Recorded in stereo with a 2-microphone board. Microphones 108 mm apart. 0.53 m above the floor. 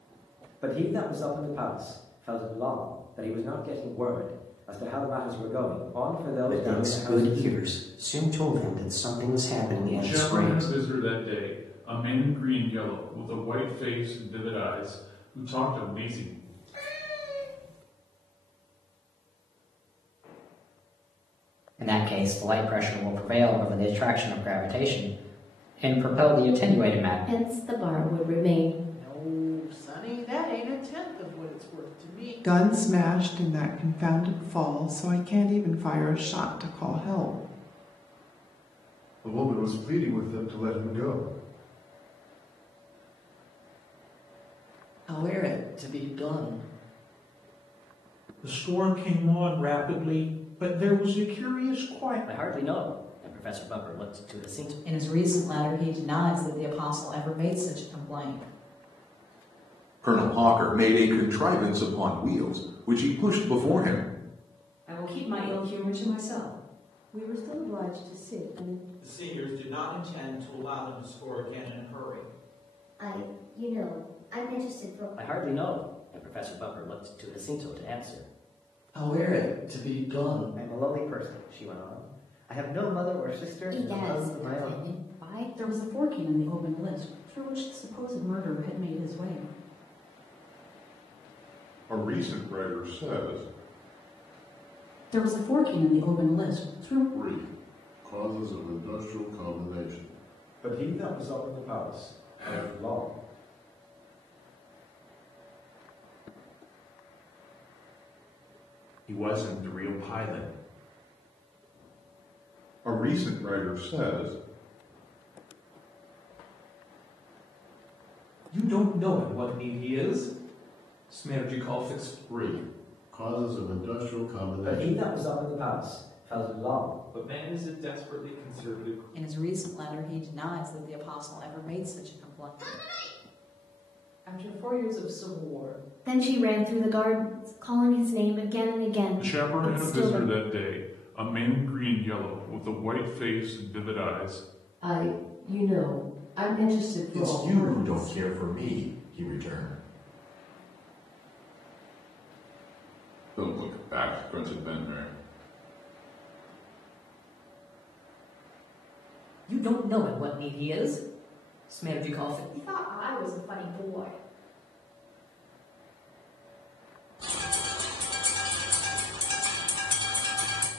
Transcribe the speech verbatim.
But he that was up in the palace felt it long that he was not getting word as to how the matters were going on for those down in the house. But those good ears soon told him that something was happening at the spring. A visitor that day, a man in green and yellow, with a white face and vivid eyes, who talked amazing. In that case, the light pressure will prevail over the attraction of gravitation and propel the attenuated matter. Hence, the bar would remain. No, Sonny, that ain't a tenth of what it's worth to me. Gun smashed in that confounded fall, so I can't even fire a shot to call help. The woman was pleading with them to let him go. How were it to be done? The storm came on rapidly, but there was a curious quiet. I hardly know. And Professor Bumper looked to the scene. In his recent letter, he denies that the apostle ever made such a complaint. Colonel Hawker made a contrivance upon wheels, which he pushed before him. I will keep my ill humor to myself. We were still obliged to sit and... The seniors did not intend to allow them to score again in a hurry. I, you know, I'm interested for... I hardly know. And Professor Bumper looked to Jacinto to answer. How were it to be done? I'm a lonely person, she went on. I have no mother or sister and no husband of my own. Why? There was a forking in the open list, through which the supposed murderer had made his way. A recent writer says... There was a forking in the open list, through... Three. Causes of industrial combination. But he that was up in the palace lived long. He wasn't the real pilot. A recent writer says... You don't know in what need he is. Smergikov fixed three. Causes of industrial combination. But he that was up in the palace felt it long. But man is a desperately conservative... In his recent letter, he denies that the apostle ever made such a complaint. After four years of civil war... Then she ran through the gardens, calling his name again and again. The chaperone had a visitor that day, a man in green and yellow, with a white face and vivid eyes. I, you know, I'm interested for It's all you who don't care for me, he returned. Don't look back, grunted Benner. You don't know in what need he is. Smergikov. He thought I was a funny boy.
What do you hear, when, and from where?
0.6 s a man speaking: 15° right (ahead or behind), 0.8 m
6.5 s a man speaking: 30° right (ahead or behind), 0.9 m
10.0 s a man speaking: 50° left (ahead or behind), 1.7 m
16.4 s a cat meowing: 80° left, 1.2 m
21.8 s a man speaking: 20° right (ahead or behind), 0.7 m
27.3 s a woman speaking: 5° left (ahead or behind), 0.8 m
28.9 s a woman speaking: 10° left (ahead or behind), 0.8 m
32.4 s a woman speaking: 5° left (ahead or behind), 0.6 m
39.2 s a man speaking: 15° left (ahead or behind), 2.5 m
45.1 s a man speaking: 10° left (ahead or behind), 0.8 m
48.4 s a man speaking: 10° right (ahead or behind), 0.8 m
52.3 s a man speaking: 5° left (ahead or behind), 0.6 m
54.9 s a woman speaking: 10° right (ahead or behind), 1.0 m
60.0 s a man speaking: 25° right (ahead or behind), 0.7 m
64.9 s a woman speaking: 15° left (ahead or behind), 1.7 m
67.1 s a woman speaking: 20° right (ahead or behind), 0.7 m
69.0 s a woman speaking: 55° left (ahead or behind), 2.0 m
73.0 s a woman speaking: 30° right (ahead or behind), 1.5 m
75.2 s a man speaking: 10° left (ahead or behind), 0.8 m
79.0 s a man speaking: 20° left (ahead or behind), 1.5 m
80.6 s a man speaking: 15° left (ahead or behind), 0.8 m
83.7 s a woman speaking: 25° right (ahead or behind), 0.7 m
85.6 s a woman speaking: 25° right (ahead or behind), 2.5 m
91.9 s a man speaking: 15° right (ahead or behind), 0.9 m
95.1 s a woman speaking: 40° left (ahead or behind), 1.0 m
97.1 s a man speaking: 30° right (ahead or behind), 0.8 m
100.6 s a man speaking: 5° left (ahead or behind), 1.3 m
102.4 s whispering: 60° left (ahead or behind), 1.7 m
109.1 s a man speaking: 15° left (ahead or behind), 0.9 m
112.8 s a man speaking: 25° right (ahead or behind), 0.9 m
118.5 s a man speaking: 5° right (ahead or behind), 0.8 m
122.3 s a man speaking: 10° right (ahead or behind), 1.2 m
124.7 s a man speaking: 20° right (ahead or behind), 2.5 m
127.1 s a man speaking: 15° right (ahead or behind), 1.9 m
129.1 s a woman speaking: centre (ahead or behind), 0.7 m
132.6 s a woman speaking: 20° left (ahead or behind), 1.0 m
134.3 s a woman speaking: 5° right (ahead or behind), 1.8 m
136.1 s a woman speaking: 20° right (ahead or behind), 0.6 m
139.2 s a man speaking: 10° left (ahead or behind), 0.7 m
144.8 s a woman speaking: 50° right (ahead or behind), 1.5 m
147.1 s a man speaking: 45° right (ahead or behind), 1.3 m
153.4 s a man speaking: 35° right (ahead or behind), 0.8 m
159.5 s a man speaking: 20° right (ahead or behind), 0.8 m
162.5 s a woman speaking: 30° left (ahead or behind), 2.0 m
167.2 s a bird: 45° right (ahead or behind), 0.7 m